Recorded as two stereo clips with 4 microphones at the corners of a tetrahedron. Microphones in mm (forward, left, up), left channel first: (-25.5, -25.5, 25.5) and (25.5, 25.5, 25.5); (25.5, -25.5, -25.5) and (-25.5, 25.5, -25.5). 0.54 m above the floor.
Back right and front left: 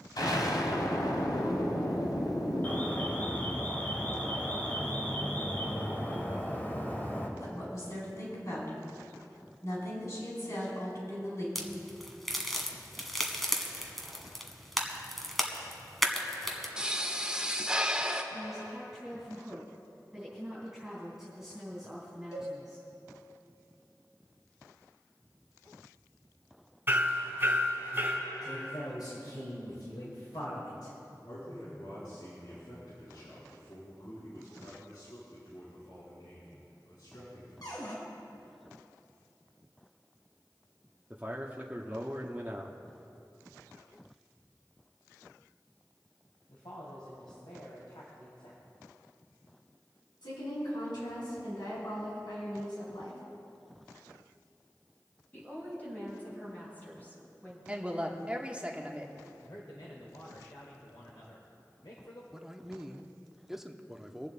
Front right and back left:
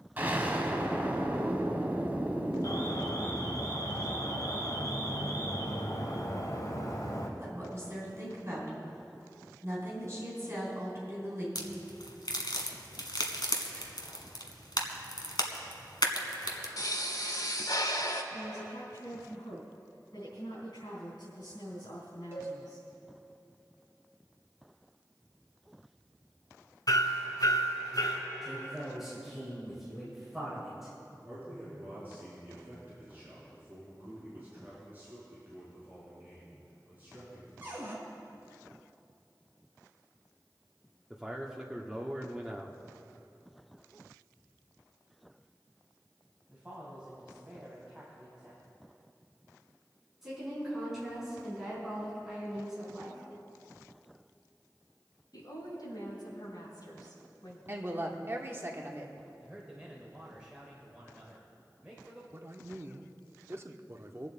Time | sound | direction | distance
0.2 | an explosion | 160° right | 1.3 m
2.6 | an alarm | 70° right | 1.8 m
7.4 | a woman speaking | 170° right | 4.5 m
11.6 | a crack | 45° right | 1.4 m
16.8 | a pop | 30° right | 0.8 m
18.3 | a woman speaking | 40° right | 4 m
22.3 | a cowbell | 170° right | 3 m
26.9 | hammering | 20° right | 2.5 m
28.4 | a man speaking | 140° right | 2.5 m
31.2 | a man speaking | 160° right | 5 m
37.6 | a cupboard door | 165° right | 3 m
41.1 | a man speaking | 65° left | 1.0 m
46.5 | a woman speaking | 150° right | 2.5 m
50.2 | a woman speaking | 140° right | 5.5 m
55.3 | a woman speaking | 70° right | 4 m
57.7 | a woman speaking | 110° left | 1.3 m
59.4 | a man speaking | 150° right | 1.8 m
62.3 | a man speaking | 130° left | 0.8 m